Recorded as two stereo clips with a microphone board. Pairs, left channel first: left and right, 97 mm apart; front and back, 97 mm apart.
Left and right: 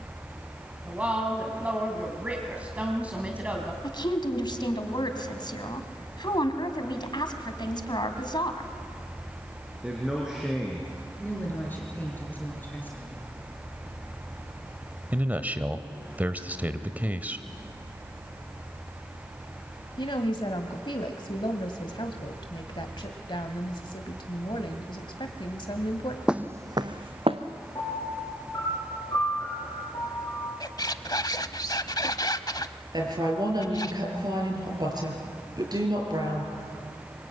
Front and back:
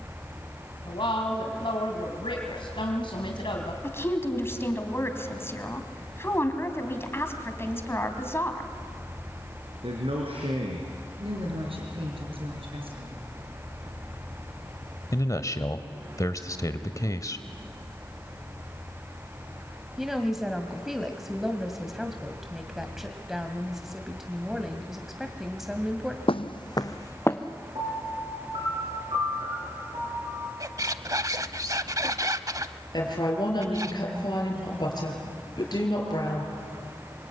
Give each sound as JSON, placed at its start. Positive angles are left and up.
{"t": 0.9, "sound": "a woman speaking", "azimuth_deg": -15, "distance_m": 2.5}
{"t": 3.8, "sound": "a woman speaking", "azimuth_deg": 60, "distance_m": 2.5}
{"t": 9.8, "sound": "a man speaking", "azimuth_deg": -175, "distance_m": 4.0}
{"t": 11.2, "sound": "a woman speaking", "azimuth_deg": 160, "distance_m": 6.5}
{"t": 15.1, "sound": "a man speaking", "azimuth_deg": -25, "distance_m": 1.2}
{"t": 20.0, "sound": "a woman speaking", "azimuth_deg": 95, "distance_m": 1.6}
{"t": 26.3, "sound": "footsteps", "azimuth_deg": -5, "distance_m": 0.8}
{"t": 27.8, "sound": "a piano", "azimuth_deg": 145, "distance_m": 6.5}
{"t": 30.6, "sound": "a squeak", "azimuth_deg": 130, "distance_m": 0.8}
{"t": 32.9, "sound": "a woman speaking", "azimuth_deg": -45, "distance_m": 6.0}